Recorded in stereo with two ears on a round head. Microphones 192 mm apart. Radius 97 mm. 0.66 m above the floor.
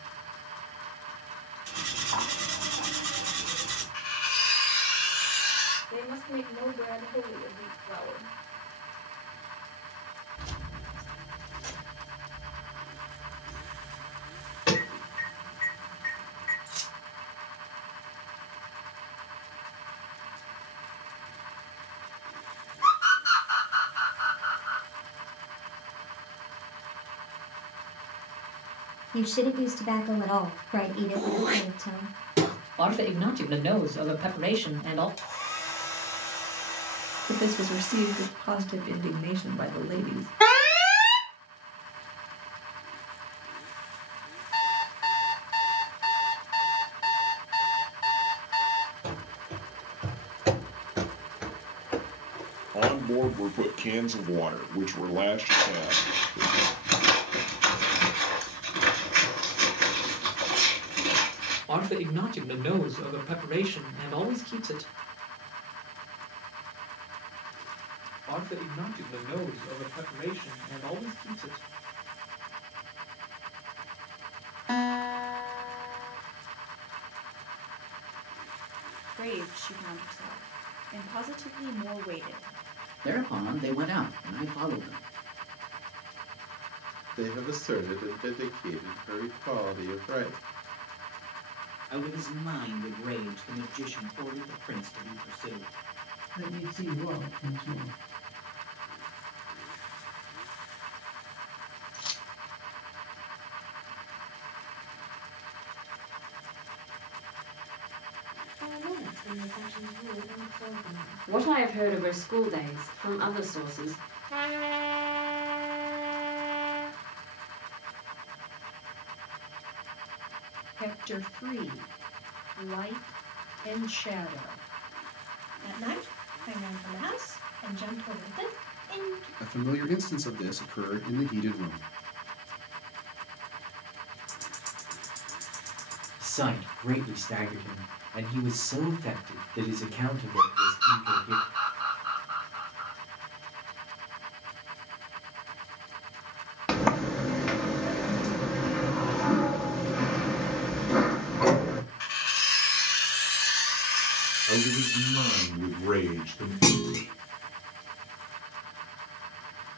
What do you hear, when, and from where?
1.7 s cutlery clinking: 85° right, 1.7 m
3.9 s cutlery clinking: 70° left (ahead or behind), 1.6 m
5.9 s a woman speaking: 65° left (ahead or behind), 3 m
10.4 s keys jangling: 35° right (ahead or behind), 2 m
14.7 s an alarm: 60° left (ahead or behind), 3 m
16.7 s keys jangling: 55° right (ahead or behind), 2 m
22.8 s a scream: 15° left (ahead or behind), 1.6 m
29.1 s a woman speaking: 30° left (ahead or behind), 0.8 m
31.1 s throat clearing: 30° right (ahead or behind), 1.1 m
32.8 s a man speaking: 30° right (ahead or behind), 1.4 m
35.2 s a hair dryer: 15° left (ahead or behind), 0.7 m
37.3 s a woman speaking: 45° right (ahead or behind), 1.1 m
40.4 s an alarm: 5° left (ahead or behind), 1.0 m
44.5 s an alarm clock: 20° left (ahead or behind), 1.1 m
49.0 s running footsteps: 40° right (ahead or behind), 1.3 m; by 53.5 s 25° left (ahead or behind), 1.4 m
52.7 s a man speaking: 30° right (ahead or behind), 0.6 m
55.5 s scissors: 60° right (ahead or behind), 2 m
61.7 s a man speaking: 30° right (ahead or behind), 1.4 m
68.3 s a man speaking: 10° left (ahead or behind), 1.6 m
74.7 s a guitar: 5° left (ahead or behind), 0.9 m
79.2 s a woman speaking: 30° right (ahead or behind), 0.8 m
83.0 s a man speaking: 45° right (ahead or behind), 1.1 m
87.2 s a man speaking: 40° right (ahead or behind), 0.8 m
91.9 s a man speaking: 30° right (ahead or behind), 1.6 m
96.3 s a man speaking: 65° left (ahead or behind), 3 m
101.9 s keys jangling: 25° left (ahead or behind), 0.5 m
108.6 s a woman speaking: 35° right (ahead or behind), 2.0 m
111.3 s a woman speaking: 40° right (ahead or behind), 1.4 m
114.3 s a trumpet: 25° right (ahead or behind), 1.2 m
120.8 s a woman speaking: 30° left (ahead or behind), 1.0 m
125.6 s a woman speaking: 30° right (ahead or behind), 1.3 m
129.4 s a man speaking: 45° left (ahead or behind), 0.8 m
134.3 s ticking: 20° right (ahead or behind), 1.4 m
136.2 s a man speaking: 30° right (ahead or behind), 1.4 m
140.3 s a scream: 20° right (ahead or behind), 2 m
146.7 s a sliding door: 5° left (ahead or behind), 0.7 m
152.0 s cutlery clinking: 45° left (ahead or behind), 0.5 m
154.5 s a man speaking: 50° left (ahead or behind), 2.5 m
156.6 s a clunk: 15° left (ahead or behind), 0.6 m